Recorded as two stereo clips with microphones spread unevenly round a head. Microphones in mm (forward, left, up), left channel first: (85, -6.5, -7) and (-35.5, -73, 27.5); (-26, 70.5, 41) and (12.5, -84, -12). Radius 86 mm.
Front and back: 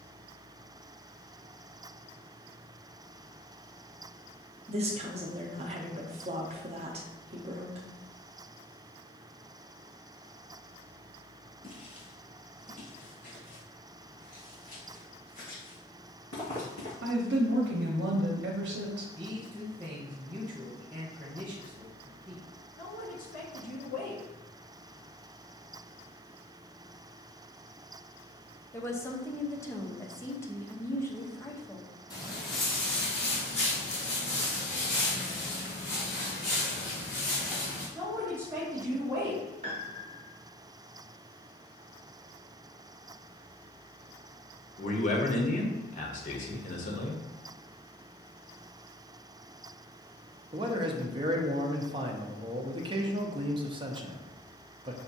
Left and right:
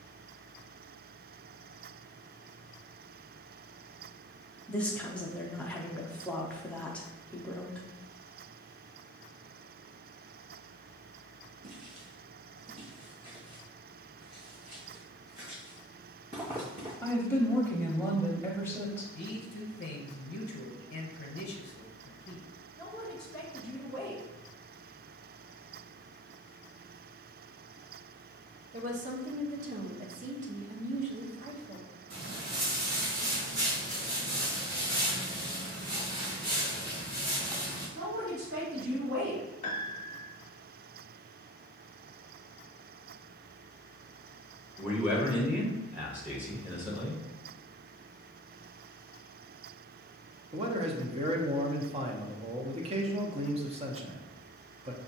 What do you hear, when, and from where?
4.7 s a woman speaking: 140° right, 0.6 m
11.6 s footsteps: 25° right, 1.3 m; by 16.9 s straight ahead, 5 m
17.0 s a woman speaking: 170° right, 0.7 m
19.1 s a man speaking: 140° left, 0.7 m
22.8 s a man speaking: 15° left, 1.4 m
28.7 s a woman speaking: 40° right, 0.9 m
32.1 s footsteps: 40° right, 1.8 m; by 37.9 s straight ahead, 4.5 m
38.0 s a man speaking: 65° right, 1.6 m
39.6 s a piano: 160° left, 0.8 m
44.8 s a man speaking: straight ahead, 0.9 m
50.5 s a man speaking: 90° right, 0.7 m